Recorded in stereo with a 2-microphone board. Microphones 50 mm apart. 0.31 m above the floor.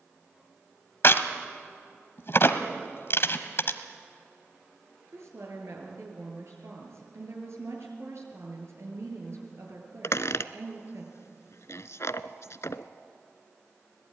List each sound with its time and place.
1.0 s a crack: 55° left (ahead or behind), 1.2 m
5.1 s a woman speaking: 65° right (ahead or behind), 6 m
10.0 s a squeak: 75° left (ahead or behind), 0.7 m